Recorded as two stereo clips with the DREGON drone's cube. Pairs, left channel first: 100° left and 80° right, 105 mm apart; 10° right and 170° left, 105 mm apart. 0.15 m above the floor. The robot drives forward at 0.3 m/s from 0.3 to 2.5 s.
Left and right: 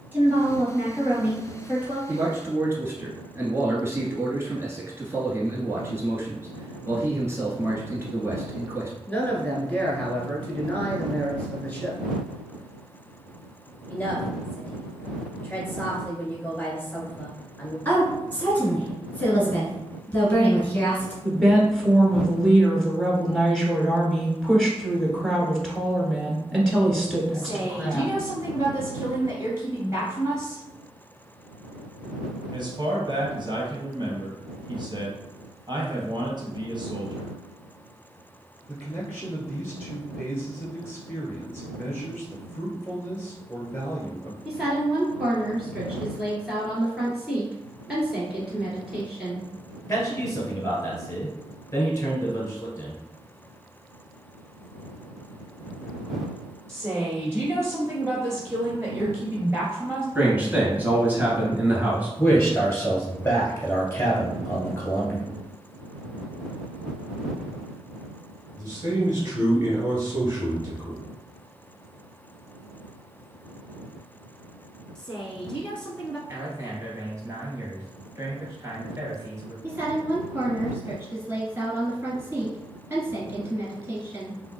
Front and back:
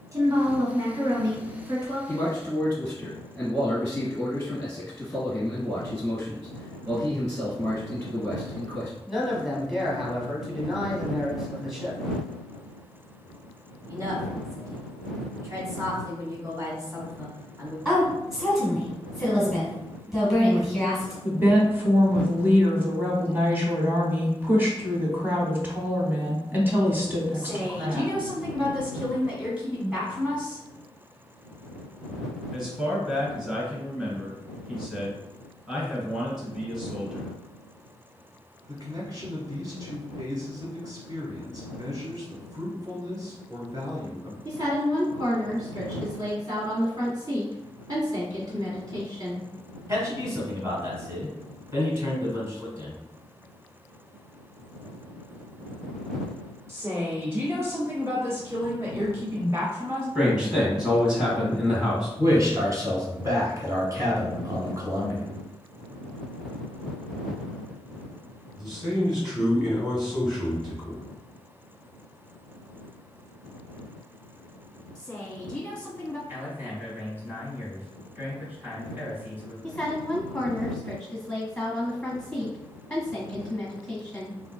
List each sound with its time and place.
0.1 s a woman speaking: 145° right, 1.6 m; by 2.0 s 155° right, 2.0 m
2.1 s a man speaking: 60° right, 1.5 m; by 8.9 s 70° right, 1.4 m
9.1 s a man speaking: 85° left, 1.0 m
13.9 s a woman speaking: 160° left, 1.5 m
17.9 s a woman speaking: 80° left, 1.6 m
21.2 s a woman speaking: 175° left, 1.0 m
27.3 s a woman speaking: 120° right, 1.9 m
32.5 s a man speaking: 105° right, 1.7 m
38.7 s a man speaking: 150° left, 1.3 m
44.5 s a woman speaking: 165° right, 1.9 m
49.9 s a man speaking: 135° left, 1.4 m
56.7 s a woman speaking: 135° right, 1.9 m
60.1 s a man speaking: 120° right, 1.4 m
62.2 s a man speaking: 145° left, 1.5 m
68.6 s a man speaking: 105° right, 2.0 m
75.0 s a woman speaking: 40° left, 1.0 m
76.3 s a man speaking: 130° right, 1.6 m
79.6 s a woman speaking: 90° right, 1.5 m